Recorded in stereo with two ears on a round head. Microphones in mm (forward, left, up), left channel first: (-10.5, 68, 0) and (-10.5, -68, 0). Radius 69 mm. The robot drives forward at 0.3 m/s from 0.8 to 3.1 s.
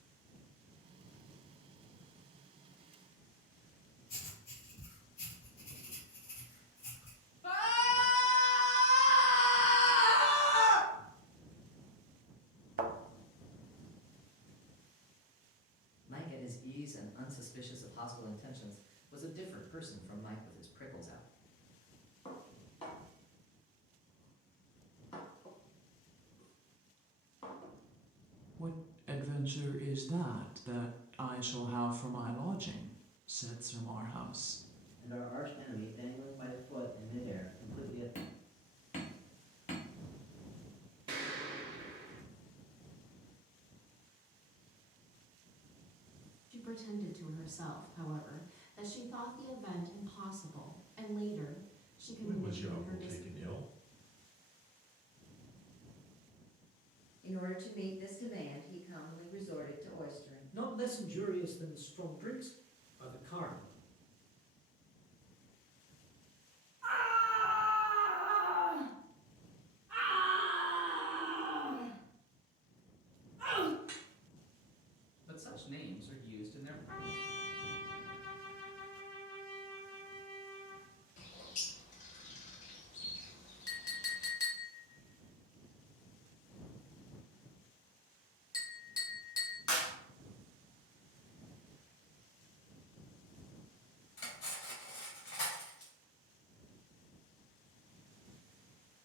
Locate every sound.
4.1 s writing: 40° left (ahead or behind), 1.6 m
7.4 s a shout: 45° left (ahead or behind), 1.0 m
12.8 s a thud: 60° right (ahead or behind), 0.6 m
16.1 s a man speaking: 65° left (ahead or behind), 1.0 m
22.2 s dishes clattering: 30° left (ahead or behind), 1.0 m
28.6 s a woman speaking: 15° right (ahead or behind), 0.5 m
35.0 s a man speaking: 40° left (ahead or behind), 1.3 m
38.1 s hammering: 50° left (ahead or behind), 1.0 m
41.1 s an explosion: 35° right (ahead or behind), 1.1 m
46.5 s a woman speaking: 5° right (ahead or behind), 1.7 m
52.2 s a man speaking: centre (ahead or behind), 0.6 m
57.2 s a woman speaking: 70° left (ahead or behind), 0.7 m
60.5 s a man speaking: 60° left (ahead or behind), 1.1 m
66.8 s a scream: 10° right (ahead or behind), 0.8 m
73.8 s dripping: 15° right (ahead or behind), 0.8 m
75.3 s a man speaking: 75° left (ahead or behind), 1.4 m
76.9 s a trumpet: 10° left (ahead or behind), 1.1 m
81.2 s a bird: 50° left (ahead or behind), 0.5 m
83.7 s a clink: 25° left (ahead or behind), 0.7 m
89.7 s a clap: 25° left (ahead or behind), 0.9 m
94.2 s cutlery clinking: 85° left, 1.8 m